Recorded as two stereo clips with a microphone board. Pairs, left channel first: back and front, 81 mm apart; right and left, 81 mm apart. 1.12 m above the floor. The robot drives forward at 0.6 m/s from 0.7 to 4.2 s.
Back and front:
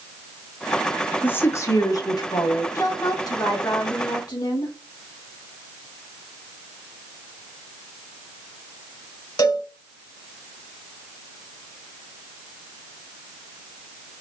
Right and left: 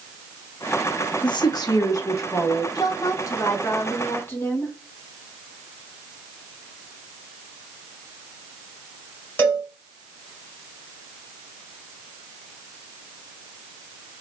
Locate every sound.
1.2 s a woman speaking: 115° right, 0.7 m; by 2.6 s 150° right, 1.3 m
2.8 s a woman speaking: 130° right, 1.0 m; by 4.8 s 155° right, 1.6 m
9.4 s a cowbell: 155° right, 2.0 m